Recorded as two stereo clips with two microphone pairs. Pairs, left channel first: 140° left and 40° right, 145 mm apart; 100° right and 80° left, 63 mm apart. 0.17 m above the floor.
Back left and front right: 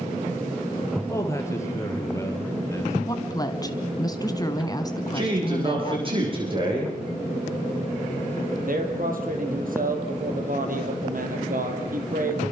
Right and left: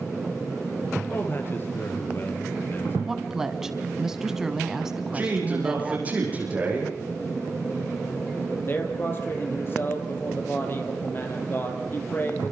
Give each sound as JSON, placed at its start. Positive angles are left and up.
{"t": 1.1, "sound": "a man speaking", "azimuth_deg": -150, "distance_m": 2.5}
{"t": 3.1, "sound": "a woman speaking", "azimuth_deg": 160, "distance_m": 1.2}
{"t": 5.1, "sound": "a man speaking", "azimuth_deg": 15, "distance_m": 10.0}
{"t": 8.7, "sound": "a man speaking", "azimuth_deg": -45, "distance_m": 4.0}